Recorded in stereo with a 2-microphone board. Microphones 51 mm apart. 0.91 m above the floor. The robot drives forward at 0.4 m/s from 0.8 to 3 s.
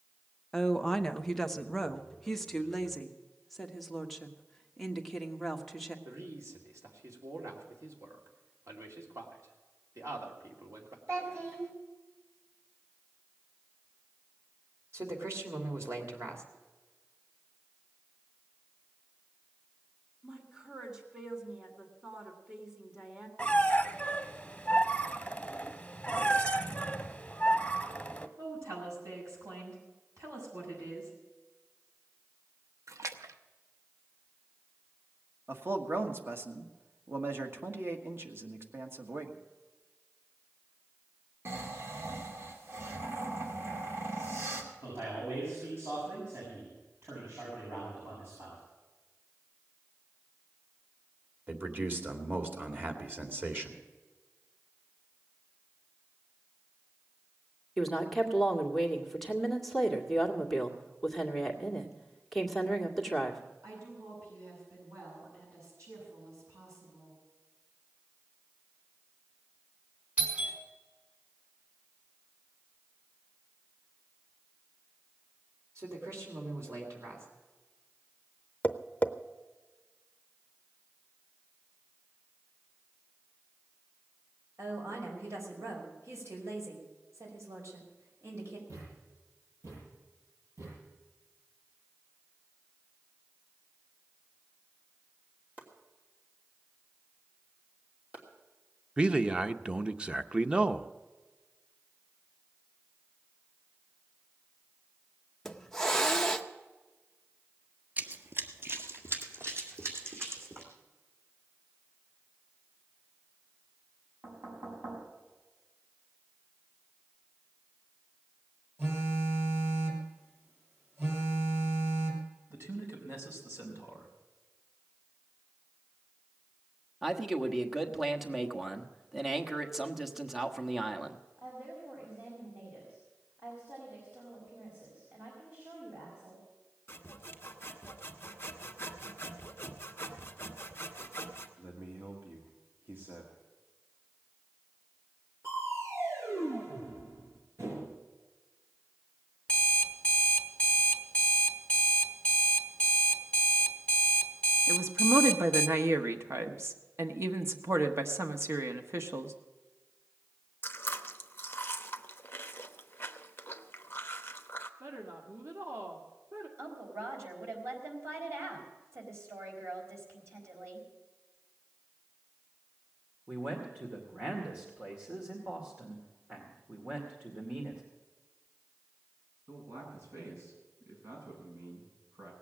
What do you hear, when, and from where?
0.5 s a woman speaking: 5° left (ahead or behind), 0.8 m
6.0 s a man speaking: 75° right (ahead or behind), 3 m
11.1 s a child speaking: 60° right (ahead or behind), 3.5 m
14.9 s a man speaking: 60° right (ahead or behind), 2.5 m
20.2 s a woman speaking: 15° right (ahead or behind), 3 m
23.4 s a squeak: 25° left (ahead or behind), 0.8 m
28.4 s a woman speaking: 85° right, 7 m
32.9 s a splash: 80° right, 0.8 m
35.5 s a man speaking: 55° right (ahead or behind), 1.5 m
41.5 s snoring: 60° right (ahead or behind), 2.5 m
44.8 s a man speaking: 55° right (ahead or behind), 7 m
51.5 s a man speaking: 40° right (ahead or behind), 2 m
57.8 s a woman speaking: 5° left (ahead or behind), 2 m
63.6 s a woman speaking: 80° right, 9 m
70.2 s a doorbell: 35° right (ahead or behind), 5 m
75.8 s a man speaking: 65° right (ahead or behind), 3.5 m
78.6 s tapping: 30° left (ahead or behind), 0.7 m
84.6 s a woman speaking: 65° right (ahead or behind), 5 m
88.7 s a thud: 75° right (ahead or behind), 9 m
95.6 s chopping: 30° right (ahead or behind), 3 m
99.0 s a man speaking: 20° right (ahead or behind), 0.7 m
105.5 s a hiss: 10° left (ahead or behind), 0.9 m
108.0 s running footsteps: 25° right (ahead or behind), 1.0 m; by 110.7 s 50° right (ahead or behind), 3.5 m
114.2 s knocking: 85° right, 6 m
118.8 s a phone buzzing: 45° right (ahead or behind), 4 m
122.5 s a man speaking: 55° right (ahead or behind), 4.5 m
127.0 s a man speaking: 5° right (ahead or behind), 1.2 m
131.4 s a woman speaking: 40° right (ahead or behind), 4.5 m
136.9 s sawing: 45° left (ahead or behind), 1.6 m
141.6 s a man speaking: 45° right (ahead or behind), 2 m
145.4 s crushing: 65° right (ahead or behind), 4 m
149.5 s an alarm clock: 25° left (ahead or behind), 1.4 m
154.7 s a woman speaking: 60° right (ahead or behind), 1.1 m
160.6 s chewing: 40° left (ahead or behind), 0.9 m
164.8 s a woman speaking: 65° right (ahead or behind), 2.0 m
166.6 s a woman speaking: 65° right (ahead or behind), 4 m
173.3 s a man speaking: 30° right (ahead or behind), 2 m
179.5 s a man speaking: 65° right (ahead or behind), 8.5 m